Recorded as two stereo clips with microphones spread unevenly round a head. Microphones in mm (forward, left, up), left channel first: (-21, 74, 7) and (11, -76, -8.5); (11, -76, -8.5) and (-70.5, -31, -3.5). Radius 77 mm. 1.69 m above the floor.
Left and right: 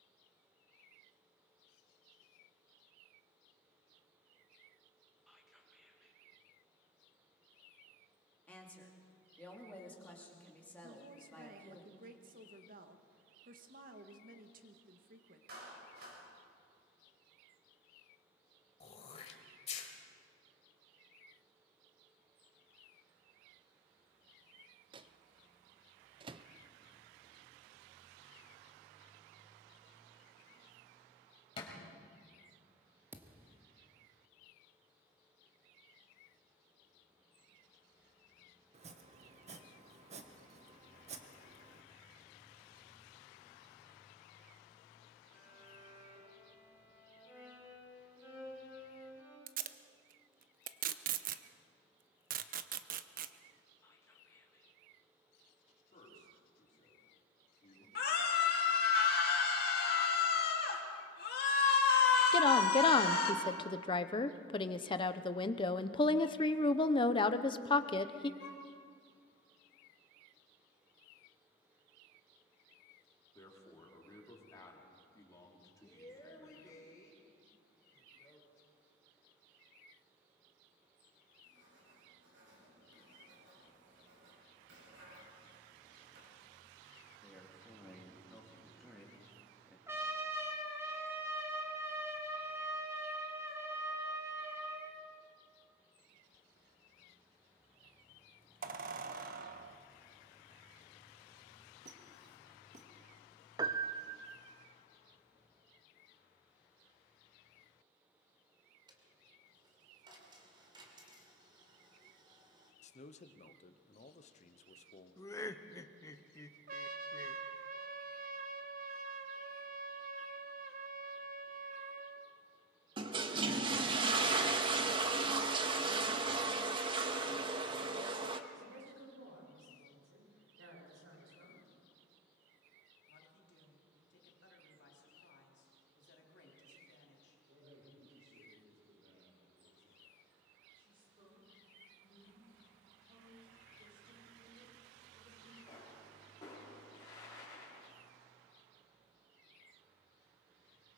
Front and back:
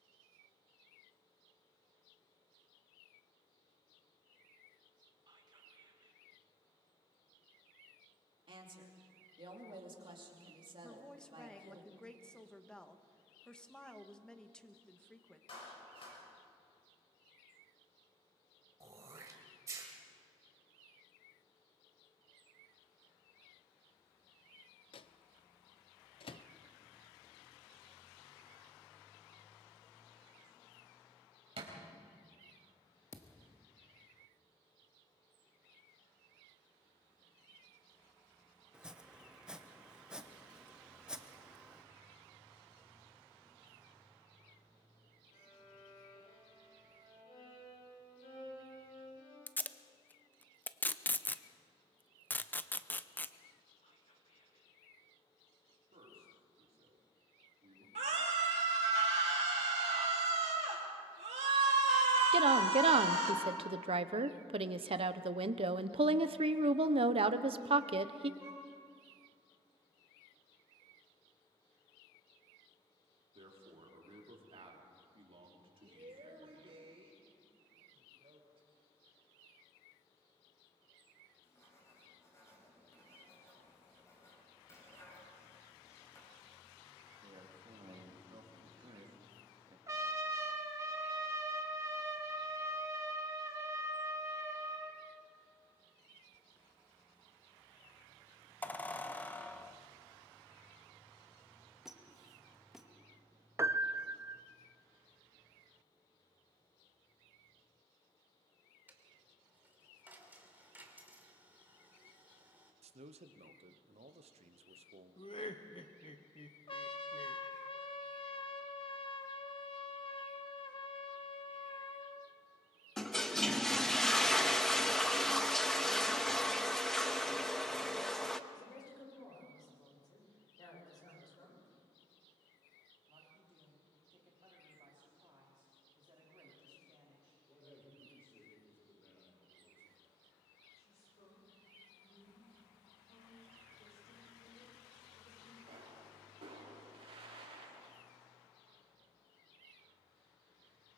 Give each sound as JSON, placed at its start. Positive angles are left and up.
{"t": 5.3, "sound": "whispering", "azimuth_deg": -170, "distance_m": 2.5}
{"t": 8.5, "sound": "a woman speaking", "azimuth_deg": 180, "distance_m": 3.0}
{"t": 10.8, "sound": "a woman speaking", "azimuth_deg": -110, "distance_m": 1.4}
{"t": 15.5, "sound": "a clap", "azimuth_deg": -50, "distance_m": 6.5}
{"t": 18.8, "sound": "throat clearing", "azimuth_deg": 110, "distance_m": 1.9}
{"t": 24.9, "sound": "a microwave", "azimuth_deg": -20, "distance_m": 0.6}
{"t": 31.6, "sound": "a thud", "azimuth_deg": 155, "distance_m": 4.0}
{"t": 33.1, "sound": "a thud", "azimuth_deg": -5, "distance_m": 1.2}
{"t": 38.7, "sound": "chopping", "azimuth_deg": -130, "distance_m": 1.3}
{"t": 45.3, "sound": "a violin", "azimuth_deg": 0, "distance_m": 8.5}
{"t": 49.5, "sound": "tape being pulled", "azimuth_deg": -100, "distance_m": 0.7}
{"t": 53.8, "sound": "whispering", "azimuth_deg": 30, "distance_m": 2.0}
{"t": 55.9, "sound": "a man speaking", "azimuth_deg": 145, "distance_m": 5.0}
{"t": 58.0, "sound": "a scream", "azimuth_deg": 130, "distance_m": 3.5}
{"t": 62.3, "sound": "a woman speaking", "azimuth_deg": 160, "distance_m": 0.8}
{"t": 68.4, "sound": "a violin", "azimuth_deg": 75, "distance_m": 2.5}
{"t": 73.3, "sound": "a man speaking", "azimuth_deg": 170, "distance_m": 3.5}
{"t": 75.8, "sound": "a woman speaking", "azimuth_deg": 170, "distance_m": 5.5}
{"t": 81.4, "sound": "writing", "azimuth_deg": -85, "distance_m": 9.0}
{"t": 87.2, "sound": "a man speaking", "azimuth_deg": -170, "distance_m": 2.5}
{"t": 89.9, "sound": "a trumpet", "azimuth_deg": -155, "distance_m": 2.5}
{"t": 96.3, "sound": "a squeak", "azimuth_deg": -100, "distance_m": 1.0}
{"t": 101.8, "sound": "a squeak", "azimuth_deg": -125, "distance_m": 1.8}
{"t": 103.6, "sound": "a piano", "azimuth_deg": -145, "distance_m": 0.7}
{"t": 108.9, "sound": "a dropped coin", "azimuth_deg": -140, "distance_m": 2.5}
{"t": 112.8, "sound": "a man speaking", "azimuth_deg": 150, "distance_m": 0.9}
{"t": 115.2, "sound": "laughter", "azimuth_deg": 30, "distance_m": 0.9}
{"t": 116.7, "sound": "a trumpet", "azimuth_deg": -45, "distance_m": 1.1}
{"t": 123.0, "sound": "a toilet flushing", "azimuth_deg": -120, "distance_m": 1.0}
{"t": 128.5, "sound": "a woman speaking", "azimuth_deg": -75, "distance_m": 7.5}
{"t": 133.1, "sound": "a man speaking", "azimuth_deg": 85, "distance_m": 4.0}
{"t": 137.4, "sound": "a man speaking", "azimuth_deg": -95, "distance_m": 7.0}
{"t": 140.8, "sound": "a woman speaking", "azimuth_deg": -20, "distance_m": 6.0}
{"t": 145.7, "sound": "a pop", "azimuth_deg": 165, "distance_m": 5.0}